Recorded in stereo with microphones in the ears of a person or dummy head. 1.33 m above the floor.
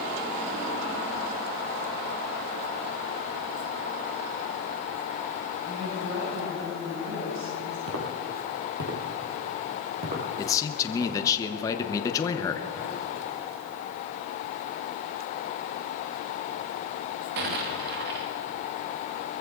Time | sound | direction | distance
5.7 | a woman speaking | 55° right (ahead or behind) | 5.5 m
7.9 | footsteps | 55° right (ahead or behind) | 2.5 m
10.4 | a man speaking | 15° left (ahead or behind) | 1.0 m
17.4 | an explosion | 45° right (ahead or behind) | 0.9 m